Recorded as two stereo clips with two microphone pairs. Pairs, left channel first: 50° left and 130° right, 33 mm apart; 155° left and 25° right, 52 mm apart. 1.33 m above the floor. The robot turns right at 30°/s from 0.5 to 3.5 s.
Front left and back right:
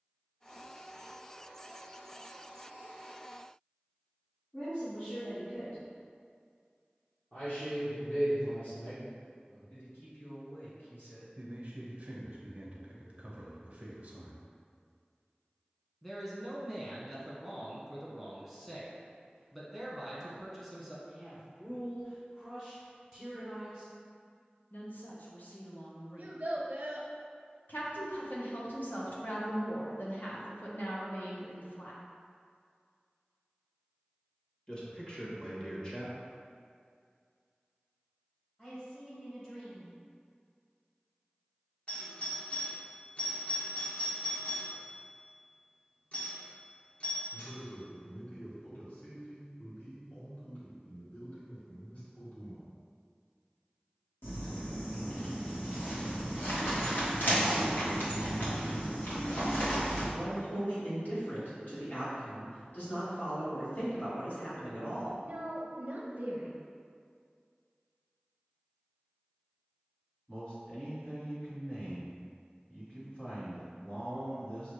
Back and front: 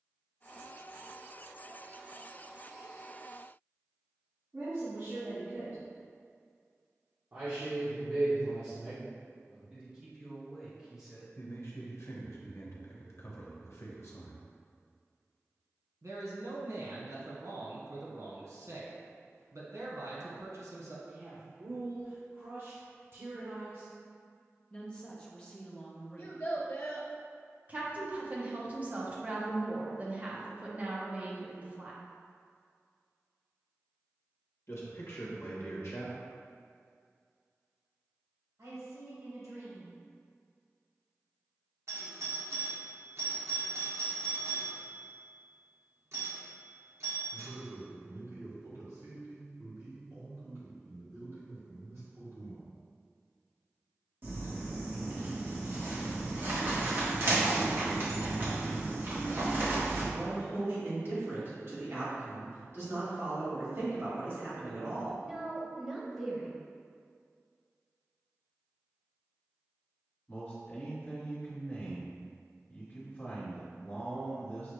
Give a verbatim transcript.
I shaved bathed last night. Did it keep you awake? He said. The emaciated fingers began to pick at the coverlet of the fatal sign. There is no man that the wrong for the wrong's sake, but thereby to purchase himself. Half ruled, crushed, tyrannized. None such were seen along the route. You go, girl. Captain Puffin helped himself to rather more than half of what now remained in the flat. Just picture my dear chap. I have seen it in a dream. Members of the Committee of Public Safety will be en route in the building of Municipal Duma. One wholly indifferent to the outcome does not follow or think about what is happening at all. No, not very. Most anything you can name, you can find it along this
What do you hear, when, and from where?
4.5 s a woman speaking: 10° left, 1.8 m
7.3 s a man speaking: 5° left, 1.3 m
9.7 s a man speaking: 50° left, 1.0 m
11.4 s a man speaking: straight behind, 0.9 m
16.0 s a man speaking: 40° right, 1.2 m
21.1 s a man speaking: 25° right, 0.7 m
24.7 s a woman speaking: 80° left, 0.8 m
26.2 s a child speaking: 175° right, 0.9 m
27.7 s a woman speaking: 30° left, 1.0 m
34.7 s a man speaking: 115° left, 1.1 m
38.6 s a woman speaking: 15° right, 1.7 m
41.9 s a doorbell: straight ahead, 0.9 m
47.3 s a man speaking: 5° left, 1.2 m
54.2 s crumpling: 15° left, 1.5 m
60.1 s a man speaking: 10° left, 1.7 m
65.2 s a woman speaking: 110° right, 0.5 m
70.3 s a man speaking: 115° left, 1.3 m